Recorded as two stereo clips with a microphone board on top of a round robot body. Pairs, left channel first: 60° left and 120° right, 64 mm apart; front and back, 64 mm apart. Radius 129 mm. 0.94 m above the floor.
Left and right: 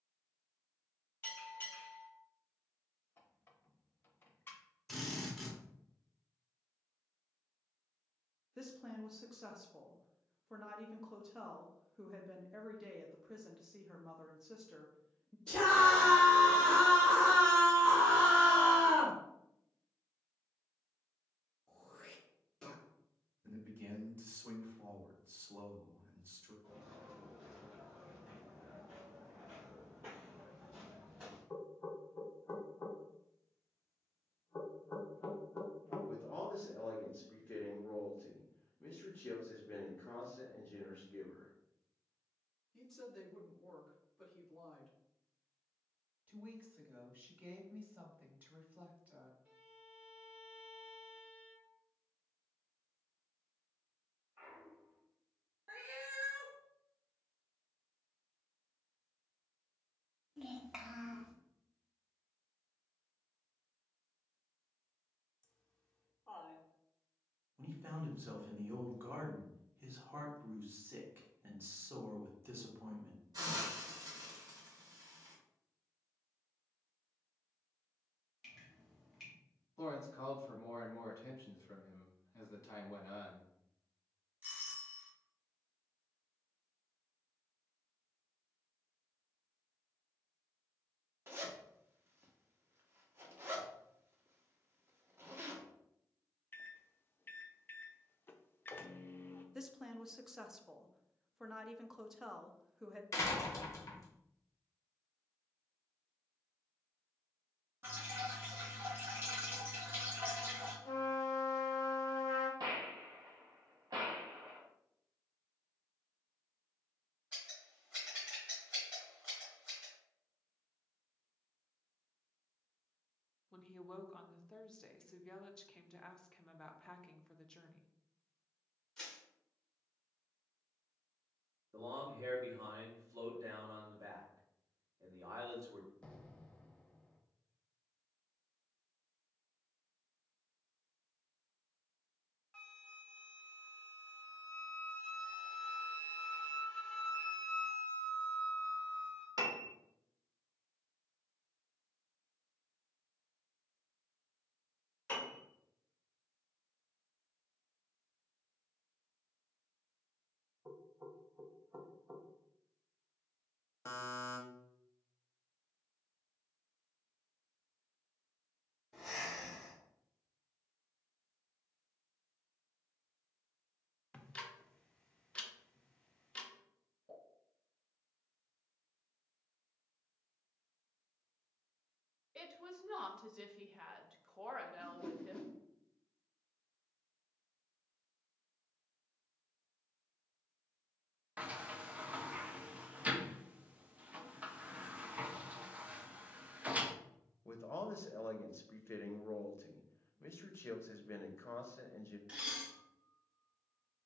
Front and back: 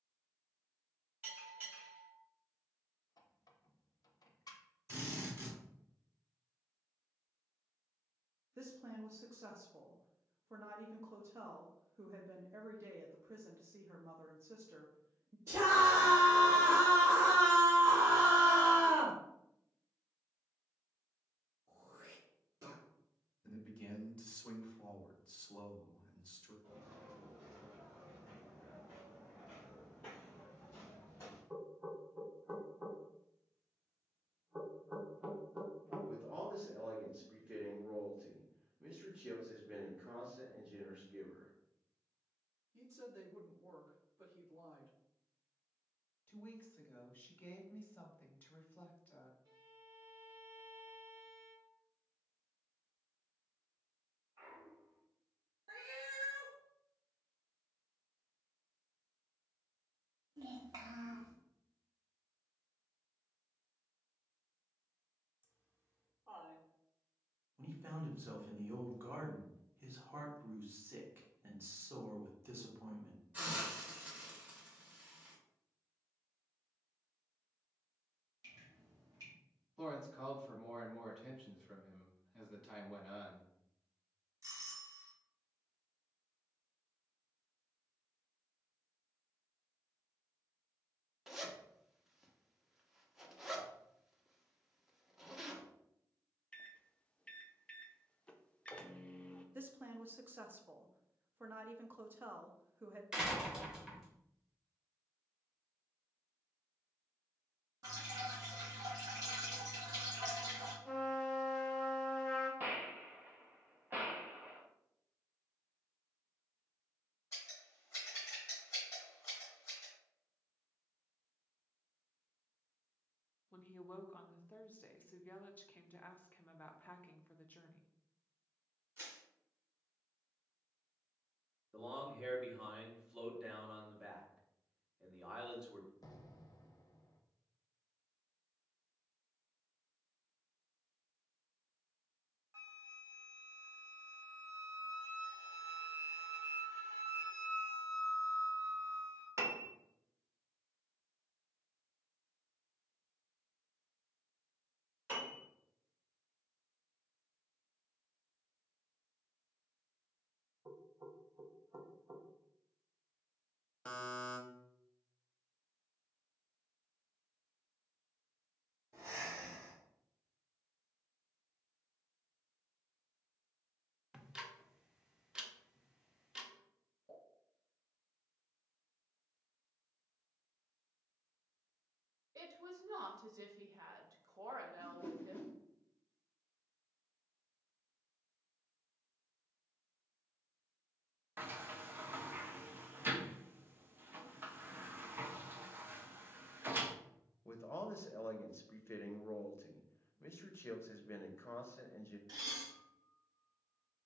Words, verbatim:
This plan was successful, for not even Clotel, who had been every day at the prison to see her mother and sister, and it began to swing forward, slow and straight. With all this elegance befitting royalty, Mister Chips has been a constant and generous giver. He'd said they wouldn't work, but he'd lied. Two weeks ago, she gave me something to reflect on. Hi. When he found himself in the old garden, his heart grew sick and sore with disappointment. Florence called for more and more attentions from him as the time went on. This plan was successful, for not even Clotel, who had... When he awoke on the Thursday, Savélich came to ask him about packing for the journey. The long hair behind flowed down on the back, and the eyelids were... It was not as if he had Coradel with him. With all this elegance befitting royalty, Mister Chips has been a constant and...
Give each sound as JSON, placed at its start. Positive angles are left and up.
{"t": 1.2, "sound": "a bell", "azimuth_deg": 120, "distance_m": 1.3}
{"t": 3.2, "sound": "a squeak", "azimuth_deg": 5, "distance_m": 0.5}
{"t": 4.9, "sound": "a drill", "azimuth_deg": 150, "distance_m": 1.5}
{"t": 8.6, "sound": "a woman speaking", "azimuth_deg": 160, "distance_m": 0.6}
{"t": 15.5, "sound": "a scream", "azimuth_deg": 140, "distance_m": 2.0}
{"t": 21.7, "sound": "throat clearing", "azimuth_deg": 140, "distance_m": 1.2}
{"t": 23.4, "sound": "a man speaking", "azimuth_deg": -70, "distance_m": 1.0}
{"t": 26.6, "sound": "footsteps", "azimuth_deg": 165, "distance_m": 1.8}
{"t": 31.5, "sound": "knocking", "azimuth_deg": 115, "distance_m": 0.7}
{"t": 36.0, "sound": "a man speaking", "azimuth_deg": 110, "distance_m": 0.9}
{"t": 42.7, "sound": "a woman speaking", "azimuth_deg": 145, "distance_m": 1.7}
{"t": 46.3, "sound": "a woman speaking", "azimuth_deg": -60, "distance_m": 1.1}
{"t": 49.5, "sound": "a violin", "azimuth_deg": 170, "distance_m": 1.4}
{"t": 54.4, "sound": "a clunk", "azimuth_deg": -170, "distance_m": 1.8}
{"t": 55.7, "sound": "a cat meowing", "azimuth_deg": 180, "distance_m": 0.5}
{"t": 60.4, "sound": "a child speaking", "azimuth_deg": 160, "distance_m": 0.8}
{"t": 65.4, "sound": "laughter", "azimuth_deg": 130, "distance_m": 1.3}
{"t": 67.6, "sound": "a man speaking", "azimuth_deg": -150, "distance_m": 1.1}
{"t": 73.3, "sound": "a hiss", "azimuth_deg": -120, "distance_m": 1.4}
{"t": 78.4, "sound": "dripping", "azimuth_deg": 150, "distance_m": 0.9}
{"t": 79.8, "sound": "a man speaking", "azimuth_deg": 100, "distance_m": 1.4}
{"t": 84.4, "sound": "a doorbell", "azimuth_deg": 175, "distance_m": 1.8}
{"t": 91.3, "sound": "a zipper", "azimuth_deg": -100, "distance_m": 1.0}
{"t": 96.5, "sound": "a microwave", "azimuth_deg": 55, "distance_m": 0.5}
{"t": 99.5, "sound": "a woman speaking", "azimuth_deg": 160, "distance_m": 0.6}
{"t": 103.1, "sound": "a door slam", "azimuth_deg": 100, "distance_m": 0.8}
{"t": 107.8, "sound": "dripping", "azimuth_deg": -170, "distance_m": 1.5}
{"t": 110.8, "sound": "a trumpet", "azimuth_deg": 90, "distance_m": 0.8}
{"t": 112.6, "sound": "a gunshot", "azimuth_deg": -120, "distance_m": 0.8}
{"t": 117.3, "sound": "scissors", "azimuth_deg": -45, "distance_m": 1.2}
{"t": 123.5, "sound": "a woman speaking", "azimuth_deg": -5, "distance_m": 0.6}
{"t": 129.0, "sound": "crushing", "azimuth_deg": 140, "distance_m": 1.8}
{"t": 131.7, "sound": "a man speaking", "azimuth_deg": -105, "distance_m": 1.1}
{"t": 136.0, "sound": "an explosion", "azimuth_deg": -10, "distance_m": 0.6}
{"t": 142.5, "sound": "a flute", "azimuth_deg": 135, "distance_m": 0.8}
{"t": 149.4, "sound": "a piano", "azimuth_deg": -140, "distance_m": 0.6}
{"t": 155.1, "sound": "a piano", "azimuth_deg": 125, "distance_m": 1.9}
{"t": 160.7, "sound": "knocking", "azimuth_deg": -165, "distance_m": 0.7}
{"t": 163.8, "sound": "a buzzer", "azimuth_deg": 60, "distance_m": 0.9}
{"t": 168.9, "sound": "breathing", "azimuth_deg": 155, "distance_m": 1.6}
{"t": 174.1, "sound": "ticking", "azimuth_deg": 115, "distance_m": 0.7}
{"t": 177.1, "sound": "a pop", "azimuth_deg": 30, "distance_m": 0.9}
{"t": 182.3, "sound": "a woman speaking", "azimuth_deg": 160, "distance_m": 0.7}
{"t": 184.8, "sound": "a whoosh", "azimuth_deg": 0, "distance_m": 0.7}
{"t": 191.4, "sound": "a sliding door", "azimuth_deg": -170, "distance_m": 0.6}
{"t": 197.4, "sound": "a man speaking", "azimuth_deg": 30, "distance_m": 0.6}
{"t": 202.3, "sound": "dishes clattering", "azimuth_deg": 170, "distance_m": 0.7}